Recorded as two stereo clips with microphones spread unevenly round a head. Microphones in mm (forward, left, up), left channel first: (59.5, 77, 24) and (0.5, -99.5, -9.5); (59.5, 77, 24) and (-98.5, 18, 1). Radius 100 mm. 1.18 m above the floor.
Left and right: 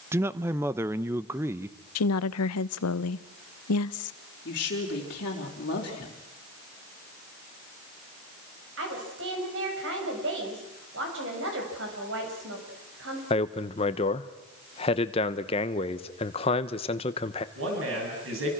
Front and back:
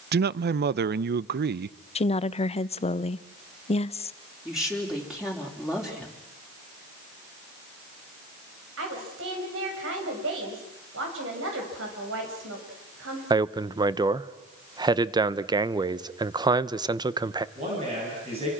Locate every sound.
0.1 s a man speaking: 175° left, 0.6 m
1.9 s a woman speaking: 75° left, 0.8 m
4.5 s a woman speaking: 115° left, 4 m
8.8 s a woman speaking: 140° right, 7 m
13.3 s a man speaking: 135° left, 0.9 m
17.6 s a man speaking: 95° right, 9 m